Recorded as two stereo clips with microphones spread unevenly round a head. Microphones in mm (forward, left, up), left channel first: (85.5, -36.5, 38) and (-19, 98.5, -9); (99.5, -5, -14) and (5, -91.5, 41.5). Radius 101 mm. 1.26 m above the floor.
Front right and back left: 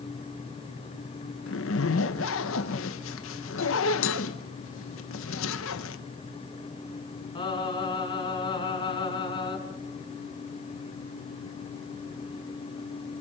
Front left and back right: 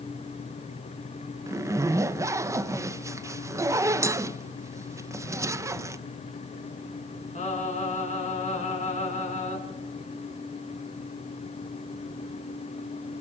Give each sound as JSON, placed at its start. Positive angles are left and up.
{"t": 1.5, "sound": "a zipper", "azimuth_deg": -70, "distance_m": 0.9}
{"t": 7.3, "sound": "singing", "azimuth_deg": 5, "distance_m": 6.0}